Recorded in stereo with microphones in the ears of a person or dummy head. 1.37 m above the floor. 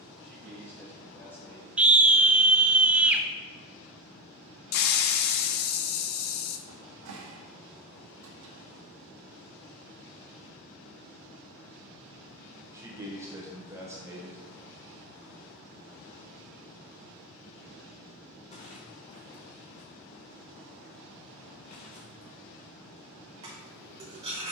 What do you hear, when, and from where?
0.2 s a man speaking: 10° left (ahead or behind), 1.7 m
1.8 s a scream: 5° right (ahead or behind), 0.8 m
4.7 s a hiss: 55° left (ahead or behind), 0.7 m
6.7 s a cupboard door: 80° right, 1.0 m
12.7 s a man speaking: 15° right (ahead or behind), 1.0 m
18.5 s a splash: 35° left (ahead or behind), 0.8 m
23.4 s cutlery clinking: 20° right (ahead or behind), 0.6 m